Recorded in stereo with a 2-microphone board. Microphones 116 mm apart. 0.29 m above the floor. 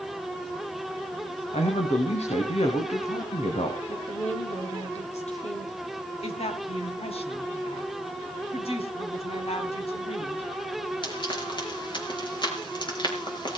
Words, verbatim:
I haven't the least idea what you're talking about. Like the rainbow magic spirit. Is that the impression you have? Produced by what I allowed you to read?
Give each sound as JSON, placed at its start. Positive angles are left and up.
{"t": 1.5, "sound": "a man speaking", "side_deg": 65, "distance_m": 2.0}
{"t": 3.9, "sound": "a woman speaking", "side_deg": 70, "distance_m": 5.5}
{"t": 6.2, "sound": "a woman speaking", "side_deg": 60, "distance_m": 3.0}
{"t": 11.0, "sound": "frying", "side_deg": 40, "distance_m": 4.5}